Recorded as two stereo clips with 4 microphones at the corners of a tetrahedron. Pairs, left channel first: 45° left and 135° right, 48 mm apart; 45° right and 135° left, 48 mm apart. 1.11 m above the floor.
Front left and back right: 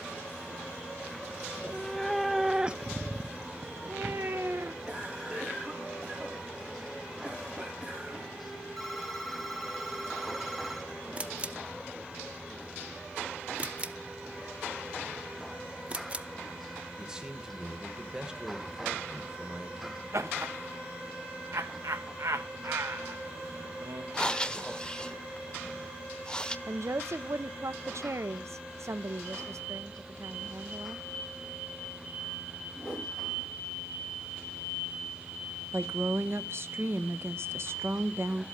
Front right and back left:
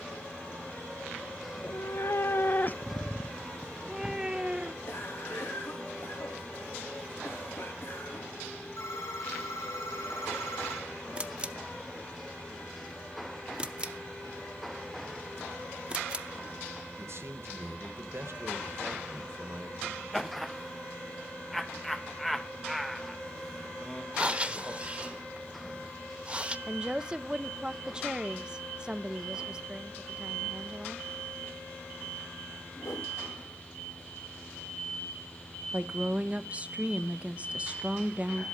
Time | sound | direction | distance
1.5 | a cat meowing | 25° right | 0.9 m
4.9 | a cough | 65° right | 2 m
8.8 | a phone ringing | 45° right | 1.5 m
11.2 | a camera shutter | 175° right | 0.7 m
17.0 | a man speaking | 150° left | 1.5 m
20.1 | laughter | 135° right | 1.1 m
24.1 | breathing | 100° left | 0.8 m
26.7 | a woman speaking | 155° right | 0.6 m
32.8 | a whoosh | 60° right | 7.5 m
35.7 | a woman speaking | 165° right | 0.9 m